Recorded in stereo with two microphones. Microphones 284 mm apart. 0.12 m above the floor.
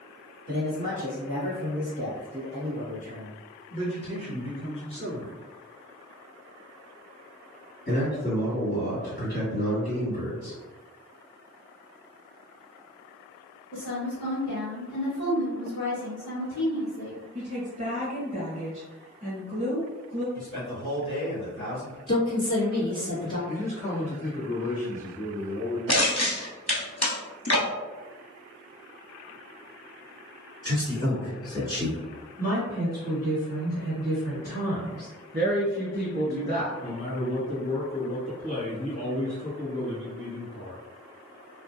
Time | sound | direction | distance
0.5 | a man speaking | 25° left (ahead or behind) | 1.4 m
3.7 | a man speaking | 20° left (ahead or behind) | 1.8 m
7.9 | a man speaking | 30° left (ahead or behind) | 1.9 m
13.7 | a woman speaking | 5° right (ahead or behind) | 2.0 m
17.4 | a woman speaking | 25° right (ahead or behind) | 1.9 m
20.4 | a man speaking | 20° left (ahead or behind) | 2.0 m
22.1 | a woman speaking | 15° left (ahead or behind) | 1.3 m
23.5 | a man speaking | 25° left (ahead or behind) | 1.3 m
25.9 | crushing | 55° left (ahead or behind) | 1.0 m
30.6 | a man speaking | 15° left (ahead or behind) | 1.1 m
32.4 | a woman speaking | 30° left (ahead or behind) | 1.7 m
35.3 | a woman speaking | 30° right (ahead or behind) | 1.6 m
36.8 | a man speaking | 25° left (ahead or behind) | 1.3 m